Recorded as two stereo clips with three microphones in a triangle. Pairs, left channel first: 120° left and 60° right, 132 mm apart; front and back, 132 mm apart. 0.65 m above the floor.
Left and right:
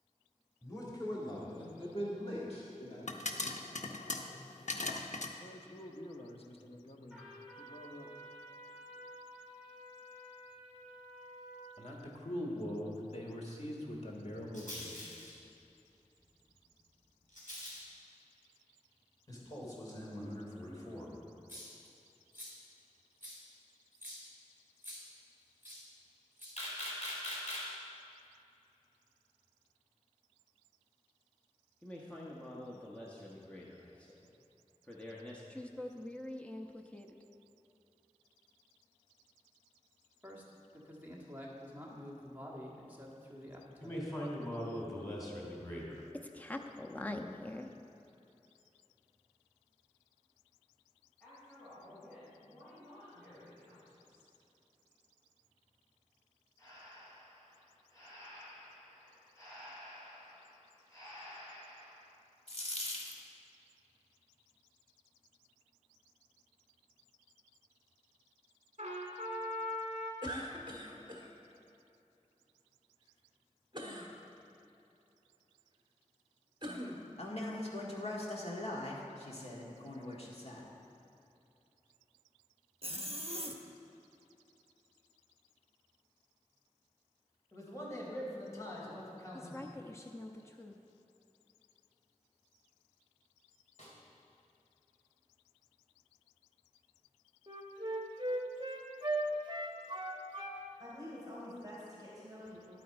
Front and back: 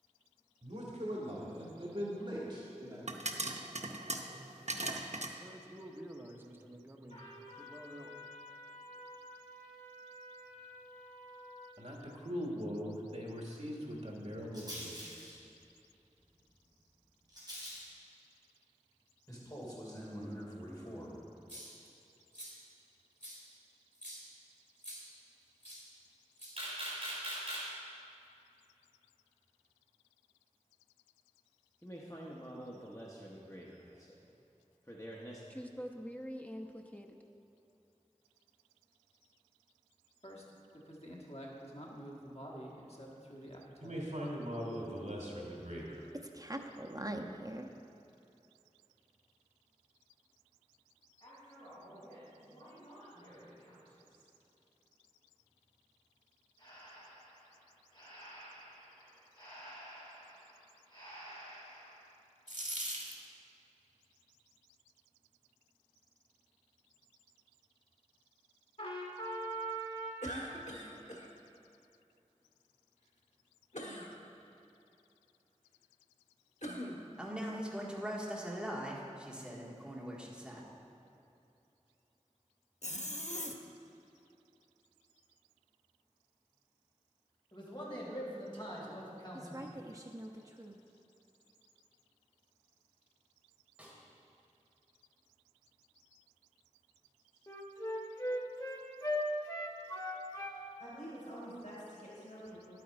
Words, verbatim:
North Carolina had been late in that. As you will realize, Mister Montgomery, tomorrow. And at the cruel woe, they were seized with unbearable pain. His pulse was at one hundred forty-four. You may find a model of the lesser and the greater, I say, for they are necessary. She was both weary and placated. First, because the intellect does not move the body except through the appetite. You may find a model of the lesser and the greater. It's capital line here. After all, then, why not marry the Countess? Oh, now he's going to roast us alive, she said in the corner where she sat. It was the one they had ripped from the ties both of Council. It's right that you should know the truth. I believe it's always best to get to know people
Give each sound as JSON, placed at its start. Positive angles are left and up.
{"t": 0.6, "sound": "a man speaking", "azimuth_deg": 180, "distance_m": 1.9}
{"t": 3.1, "sound": "a pop", "azimuth_deg": 150, "distance_m": 0.7}
{"t": 5.4, "sound": "a man speaking", "azimuth_deg": 115, "distance_m": 0.9}
{"t": 7.1, "sound": "a trumpet", "azimuth_deg": 25, "distance_m": 4.0}
{"t": 11.8, "sound": "a man speaking", "azimuth_deg": 150, "distance_m": 1.6}
{"t": 14.5, "sound": "a rattle", "azimuth_deg": 120, "distance_m": 4.0}
{"t": 19.3, "sound": "a man speaking", "azimuth_deg": 60, "distance_m": 2.5}
{"t": 21.5, "sound": "a dropped coin", "azimuth_deg": 15, "distance_m": 4.0}
{"t": 26.6, "sound": "a camera shutter", "azimuth_deg": 145, "distance_m": 3.0}
{"t": 31.8, "sound": "a man speaking", "azimuth_deg": 50, "distance_m": 0.9}
{"t": 35.5, "sound": "a woman speaking", "azimuth_deg": 60, "distance_m": 0.6}
{"t": 40.2, "sound": "a man speaking", "azimuth_deg": 15, "distance_m": 1.4}
{"t": 43.8, "sound": "a man speaking", "azimuth_deg": 180, "distance_m": 2.5}
{"t": 46.1, "sound": "a woman speaking", "azimuth_deg": -175, "distance_m": 0.6}
{"t": 51.2, "sound": "a woman speaking", "azimuth_deg": 50, "distance_m": 4.0}
{"t": 56.6, "sound": "breathing", "azimuth_deg": 55, "distance_m": 4.0}
{"t": 62.5, "sound": "a dropped coin", "azimuth_deg": 160, "distance_m": 1.2}
{"t": 68.8, "sound": "a trumpet", "azimuth_deg": -35, "distance_m": 1.3}
{"t": 70.2, "sound": "a cough", "azimuth_deg": -10, "distance_m": 1.4}
{"t": 77.2, "sound": "a man speaking", "azimuth_deg": 100, "distance_m": 1.6}
{"t": 82.8, "sound": "a zipper", "azimuth_deg": -20, "distance_m": 0.7}
{"t": 87.5, "sound": "a man speaking", "azimuth_deg": 55, "distance_m": 2.5}
{"t": 89.3, "sound": "a woman speaking", "azimuth_deg": 160, "distance_m": 0.5}
{"t": 93.8, "sound": "a snare drum", "azimuth_deg": 100, "distance_m": 2.5}
{"t": 97.5, "sound": "a flute", "azimuth_deg": -40, "distance_m": 1.0}
{"t": 100.8, "sound": "a woman speaking", "azimuth_deg": 0, "distance_m": 3.0}